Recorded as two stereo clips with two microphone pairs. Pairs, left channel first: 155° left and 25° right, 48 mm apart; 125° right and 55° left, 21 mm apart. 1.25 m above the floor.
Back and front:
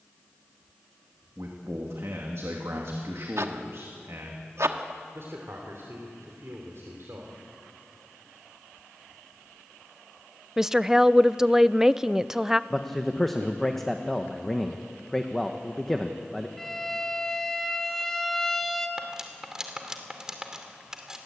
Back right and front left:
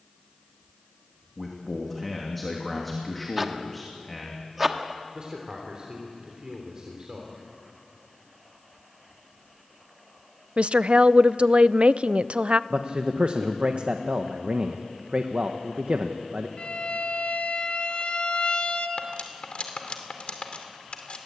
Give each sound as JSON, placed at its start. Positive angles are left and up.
{"t": 1.4, "sound": "a man speaking", "azimuth_deg": -45, "distance_m": 2.5}
{"t": 3.4, "sound": "a zipper", "azimuth_deg": -25, "distance_m": 1.3}
{"t": 5.1, "sound": "a man speaking", "azimuth_deg": 0, "distance_m": 3.0}
{"t": 10.6, "sound": "a woman speaking", "azimuth_deg": 55, "distance_m": 0.5}
{"t": 12.7, "sound": "a man speaking", "azimuth_deg": 75, "distance_m": 1.2}
{"t": 16.6, "sound": "a violin", "azimuth_deg": -120, "distance_m": 1.7}
{"t": 19.0, "sound": "cutlery clinking", "azimuth_deg": -100, "distance_m": 2.5}